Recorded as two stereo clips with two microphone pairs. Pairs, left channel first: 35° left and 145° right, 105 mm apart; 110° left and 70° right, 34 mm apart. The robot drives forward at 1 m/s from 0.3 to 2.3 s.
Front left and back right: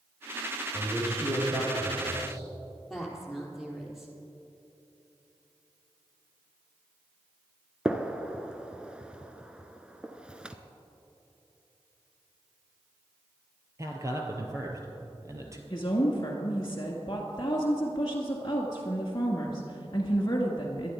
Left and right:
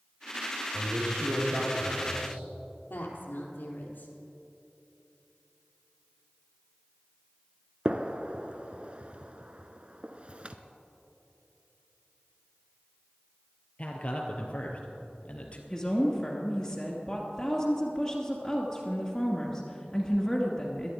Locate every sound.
0.7 s a man speaking: 55° right, 3.5 m; by 2.4 s 85° right, 3 m
2.9 s a woman speaking: 125° left, 3 m
7.8 s a gunshot: 65° right, 0.7 m
13.8 s a man speaking: 160° left, 2 m
15.7 s a woman speaking: 40° left, 1.7 m